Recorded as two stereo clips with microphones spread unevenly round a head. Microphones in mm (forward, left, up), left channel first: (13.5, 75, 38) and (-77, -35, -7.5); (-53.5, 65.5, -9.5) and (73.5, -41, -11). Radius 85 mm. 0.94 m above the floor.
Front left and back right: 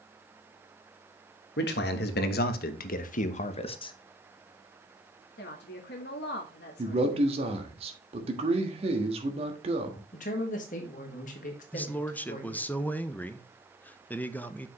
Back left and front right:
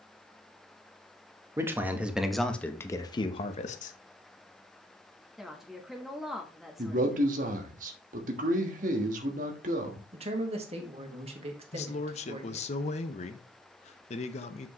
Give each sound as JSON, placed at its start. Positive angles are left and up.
{"t": 1.6, "sound": "a man speaking", "azimuth_deg": 35, "distance_m": 1.3}
{"t": 5.4, "sound": "a woman speaking", "azimuth_deg": 50, "distance_m": 1.2}
{"t": 6.8, "sound": "a man speaking", "azimuth_deg": -85, "distance_m": 1.4}
{"t": 10.1, "sound": "a man speaking", "azimuth_deg": 5, "distance_m": 1.7}
{"t": 11.7, "sound": "a man speaking", "azimuth_deg": 145, "distance_m": 0.7}